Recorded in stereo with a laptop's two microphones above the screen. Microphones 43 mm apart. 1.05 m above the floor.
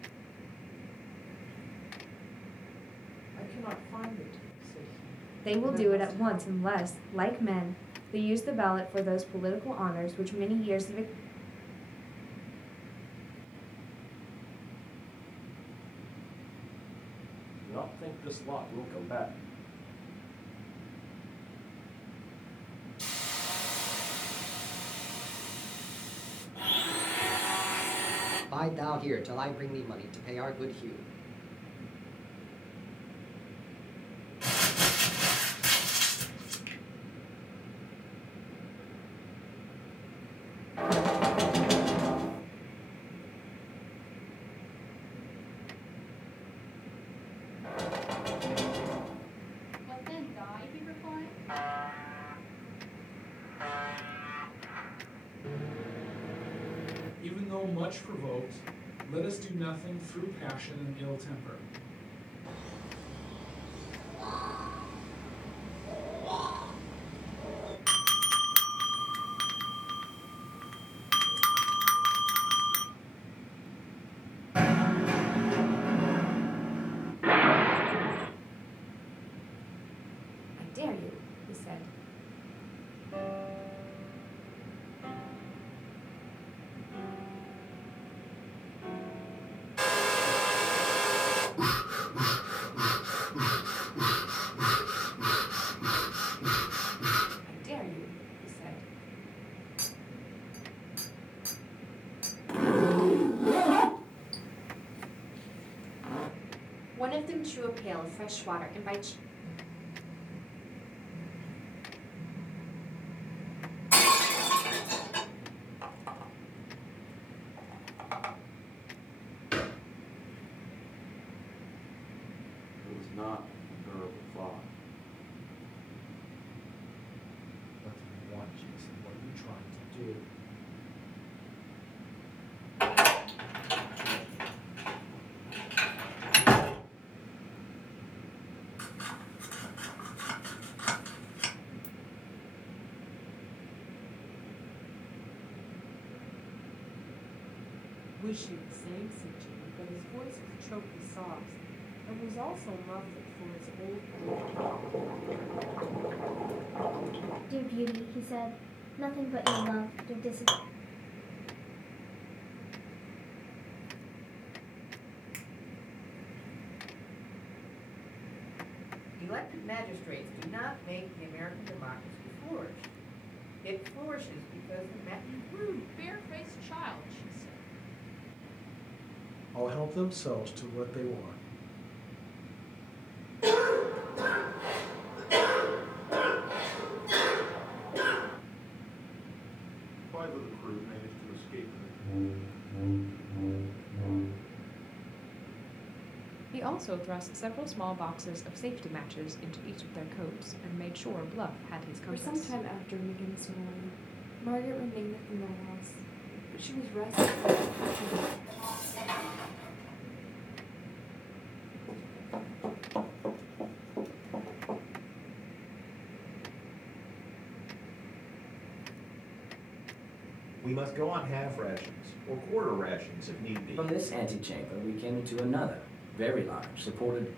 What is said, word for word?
I cannot find it, said he. They will do it at once unless, like men, they use the ballot for those political honors which many years of Do not think this lot will come back. Bide thou here till I bring thee money to pay our good Hugh. Even though much provoked, let us do nothing through passion and ill temper. I dare you, he said. One of them drew a pail of fresh water, and by ch It was not a terrible thought. What do you want, Jason? What are you trying to do? Wishing the same said Jimmy, but his voice was choked with sobs, and was also muffled for his old age. Dear Beauty, he said, nothing but your love, your discipline. Elected magistrates do not make the American democracy flourish. It flourishes because of Matthew rude, bare-faced child, she said. All help themselves to what they want. Five of the crew managed to escape. He also thrust several small boxes of safety matches into each of their coats and made sure Bluff had his compass. For some time after Megan snoring, Margaret remained at the mill house, but she was restless. We must go on half rations, or quarter rations if need be. From this antechamber we came into another, very large, supported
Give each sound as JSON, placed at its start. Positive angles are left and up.
{"t": 3.4, "sound": "a woman speaking", "side_deg": 20, "distance_m": 2.0}
{"t": 5.5, "sound": "a woman speaking", "side_deg": -10, "distance_m": 0.8}
{"t": 17.6, "sound": "a man speaking", "side_deg": 40, "distance_m": 0.9}
{"t": 23.0, "sound": "a hiss", "side_deg": 20, "distance_m": 1.7}
{"t": 26.6, "sound": "a blender", "side_deg": 80, "distance_m": 1.3}
{"t": 28.5, "sound": "a man speaking", "side_deg": -15, "distance_m": 0.7}
{"t": 34.4, "sound": "crumpling", "side_deg": 5, "distance_m": 1.6}
{"t": 36.7, "sound": "a finger snap", "side_deg": -75, "distance_m": 0.8}
{"t": 40.8, "sound": "knocking", "side_deg": -5, "distance_m": 1.0}
{"t": 47.6, "sound": "knocking", "side_deg": 0, "distance_m": 1.4}
{"t": 49.9, "sound": "a woman speaking", "side_deg": 25, "distance_m": 2.0}
{"t": 51.5, "sound": "a buzzer", "side_deg": -40, "distance_m": 1.2}
{"t": 55.4, "sound": "a microwave", "side_deg": 35, "distance_m": 0.6}
{"t": 57.2, "sound": "a man speaking", "side_deg": 35, "distance_m": 1.7}
{"t": 62.5, "sound": "laughter", "side_deg": -25, "distance_m": 0.8}
{"t": 67.9, "sound": "a doorbell", "side_deg": 5, "distance_m": 0.6}
{"t": 74.5, "sound": "knocking", "side_deg": -30, "distance_m": 0.8}
{"t": 77.2, "sound": "a whoosh", "side_deg": -35, "distance_m": 0.6}
{"t": 80.6, "sound": "a woman speaking", "side_deg": -85, "distance_m": 1.0}
{"t": 83.1, "sound": "a piano", "side_deg": -55, "distance_m": 1.0}
{"t": 89.8, "sound": "a hair dryer", "side_deg": 10, "distance_m": 0.8}
{"t": 91.6, "sound": "breathing", "side_deg": 15, "distance_m": 1.9}
{"t": 97.5, "sound": "a woman speaking", "side_deg": 20, "distance_m": 1.9}
{"t": 99.8, "sound": "a clink", "side_deg": -55, "distance_m": 1.8}
{"t": 102.5, "sound": "a zipper", "side_deg": 25, "distance_m": 0.7}
{"t": 107.0, "sound": "a woman speaking", "side_deg": -10, "distance_m": 1.4}
{"t": 109.3, "sound": "a phone buzzing", "side_deg": -85, "distance_m": 0.9}
{"t": 113.9, "sound": "breaking glass", "side_deg": 55, "distance_m": 1.9}
{"t": 115.8, "sound": "a running tap", "side_deg": -60, "distance_m": 0.7}
{"t": 119.5, "sound": "a thud", "side_deg": 25, "distance_m": 0.6}
{"t": 122.8, "sound": "a man speaking", "side_deg": 10, "distance_m": 0.7}
{"t": 127.8, "sound": "a man speaking", "side_deg": 30, "distance_m": 1.9}
{"t": 132.8, "sound": "a door slam", "side_deg": 45, "distance_m": 1.7}
{"t": 138.8, "sound": "scissors", "side_deg": 45, "distance_m": 1.8}
{"t": 141.8, "sound": "a ringtone", "side_deg": 20, "distance_m": 1.9}
{"t": 148.2, "sound": "a woman speaking", "side_deg": -30, "distance_m": 0.6}
{"t": 154.1, "sound": "boiling", "side_deg": -60, "distance_m": 1.2}
{"t": 157.5, "sound": "a woman speaking", "side_deg": -30, "distance_m": 0.6}
{"t": 159.5, "sound": "a clink", "side_deg": 5, "distance_m": 0.5}
{"t": 165.3, "sound": "a finger snap", "side_deg": -25, "distance_m": 1.3}
{"t": 169.2, "sound": "a man speaking", "side_deg": 55, "distance_m": 1.6}
{"t": 175.3, "sound": "a woman speaking", "side_deg": 20, "distance_m": 1.1}
{"t": 179.5, "sound": "a man speaking", "side_deg": 15, "distance_m": 1.2}
{"t": 183.4, "sound": "a cough", "side_deg": -70, "distance_m": 1.1}
{"t": 190.1, "sound": "a man speaking", "side_deg": -45, "distance_m": 1.2}
{"t": 192.0, "sound": "a whoosh", "side_deg": 30, "distance_m": 2.0}
{"t": 196.5, "sound": "a woman speaking", "side_deg": -15, "distance_m": 0.6}
{"t": 202.1, "sound": "a woman speaking", "side_deg": 40, "distance_m": 0.7}
{"t": 207.1, "sound": "a rattle", "side_deg": -45, "distance_m": 1.3}
{"t": 208.5, "sound": "dishes clattering", "side_deg": 30, "distance_m": 1.3}
{"t": 211.9, "sound": "running footsteps", "side_deg": 15, "distance_m": 1.5}
{"t": 220.6, "sound": "a man speaking", "side_deg": -80, "distance_m": 1.0}
{"t": 223.8, "sound": "a man speaking", "side_deg": -40, "distance_m": 0.7}